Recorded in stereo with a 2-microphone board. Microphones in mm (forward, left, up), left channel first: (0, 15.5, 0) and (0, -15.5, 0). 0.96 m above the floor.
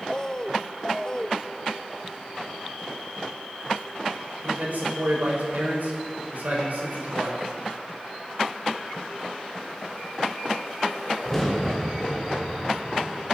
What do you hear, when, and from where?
0.1 s a bird: 20° left (ahead or behind), 0.5 m
4.4 s a man speaking: 70° right (ahead or behind), 4.5 m
11.2 s a crack: 15° left (ahead or behind), 3 m